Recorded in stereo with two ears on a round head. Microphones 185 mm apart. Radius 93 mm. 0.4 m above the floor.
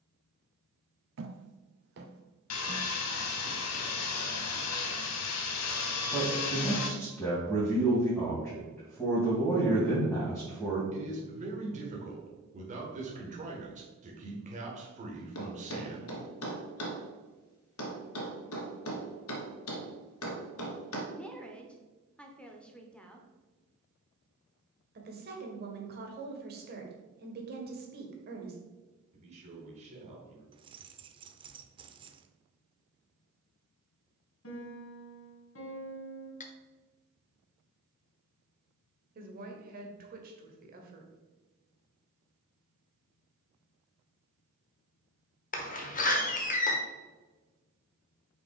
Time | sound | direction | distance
1.2 | footsteps | 65° right (ahead or behind) | 0.8 m
2.5 | sawing | 85° left | 0.9 m
6.1 | a man speaking | 5° left (ahead or behind) | 2.5 m
10.9 | a man speaking | 35° right (ahead or behind) | 1.5 m
15.3 | a thud | 75° left (ahead or behind) | 1.7 m
21.1 | a woman speaking | 5° left (ahead or behind) | 0.9 m
24.9 | a woman speaking | 45° right (ahead or behind) | 1.7 m
29.1 | a man speaking | 30° right (ahead or behind) | 3 m
30.5 | keys jangling | 25° right (ahead or behind) | 0.6 m
34.4 | a piano | 70° left (ahead or behind) | 1.7 m
36.4 | cutlery clinking | 35° left (ahead or behind) | 0.7 m
39.1 | a woman speaking | 40° right (ahead or behind) | 1.7 m
45.5 | a door slam | 40° left (ahead or behind) | 1.1 m